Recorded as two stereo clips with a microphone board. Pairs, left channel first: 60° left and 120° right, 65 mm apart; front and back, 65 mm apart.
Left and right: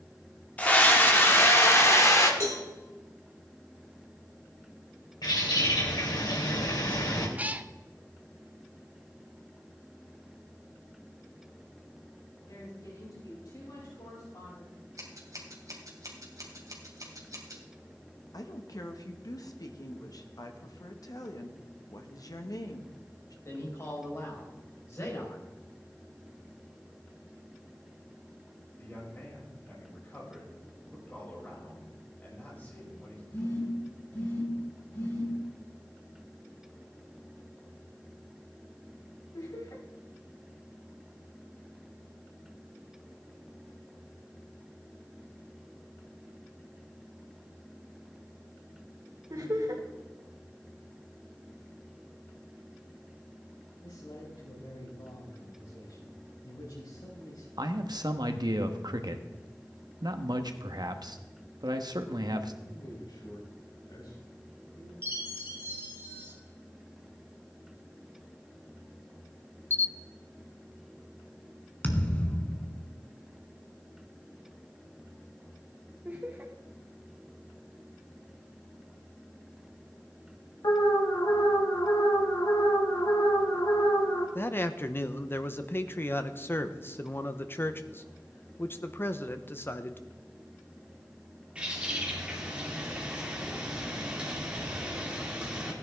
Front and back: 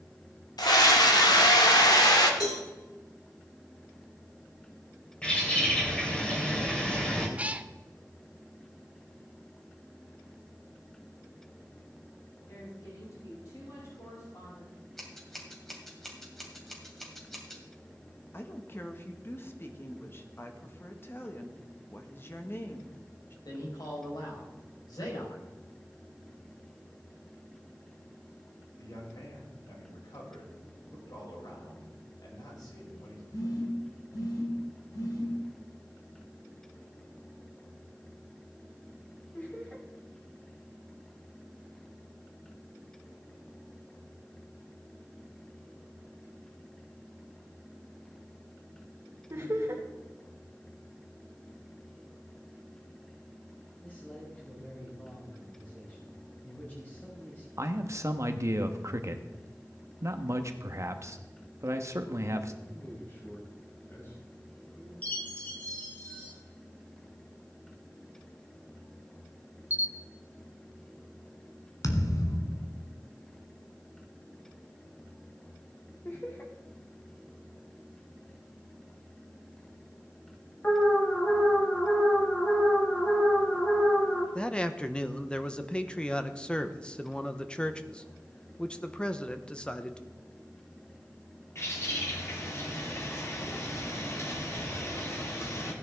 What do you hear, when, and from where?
0.6 s a scream: 10° right, 2 m; by 2.3 s 15° left, 2.5 m
2.4 s a cowbell: 10° left, 5 m
5.2 s a bird: 75° left, 3 m
7.4 s a cat meowing: 150° right, 0.6 m
12.5 s a woman speaking: 30° left, 6.5 m
15.0 s scissors: 85° right, 2.5 m
18.3 s a woman speaking: 50° left, 1.4 m
23.4 s a man speaking: 15° left, 4.5 m
28.8 s a man speaking: 5° right, 6 m
33.3 s a phone buzzing: 10° left, 7.5 m
39.3 s laughter: 65° left, 4 m
49.3 s laughter: 135° right, 3 m
53.8 s a man speaking: 65° left, 4.5 m
57.6 s a man speaking: 135° right, 1.1 m
62.6 s a man speaking: 55° left, 5.5 m
65.0 s a chime: 65° right, 2.5 m
69.7 s a camera shutter: 120° left, 0.5 m
71.8 s a thud: 5° right, 1.5 m
76.0 s laughter: 55° right, 0.9 m
80.6 s an alarm: 65° left, 2.0 m
84.3 s a man speaking: 60° left, 0.7 m
91.5 s a bird: 45° right, 2.5 m